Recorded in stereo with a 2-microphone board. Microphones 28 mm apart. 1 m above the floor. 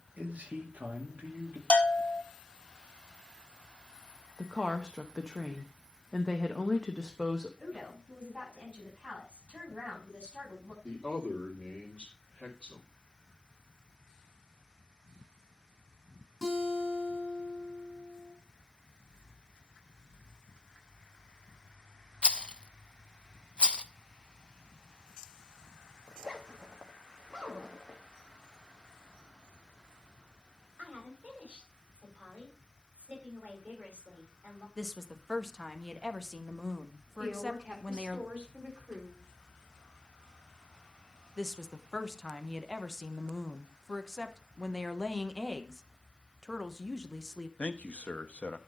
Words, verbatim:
Is he kind to you? The car struck the train, and they had only to dispose of... Udo, who was about to enter the palace, turned round with a startled look. The other name's Hexam. Away vigorously and looked. This was the first time he had ever seen the moon, for except when they are stores for the crew. This was the first time he had ever seen the moon, for except when they are laying eggs. Turtles usually sleep. Thank you, sir, said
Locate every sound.
0.2 s a man speaking: 60° right (ahead or behind), 2.0 m
1.7 s a bell: 40° left (ahead or behind), 0.9 m
4.4 s a woman speaking: centre (ahead or behind), 0.9 m
7.6 s a woman speaking: 45° right (ahead or behind), 6 m
10.8 s a man speaking: 50° left (ahead or behind), 2 m
16.4 s a guitar: 10° right (ahead or behind), 4 m
22.2 s a rattle: 35° left (ahead or behind), 0.6 m
26.1 s a zipper: 30° right (ahead or behind), 1.2 m
30.8 s a woman speaking: 55° right (ahead or behind), 3.5 m
34.8 s a woman speaking: 5° right (ahead or behind), 1.0 m
37.2 s a woman speaking: 40° right (ahead or behind), 3 m
41.4 s a woman speaking: 15° left (ahead or behind), 0.9 m
47.6 s a man speaking: 55° left (ahead or behind), 0.9 m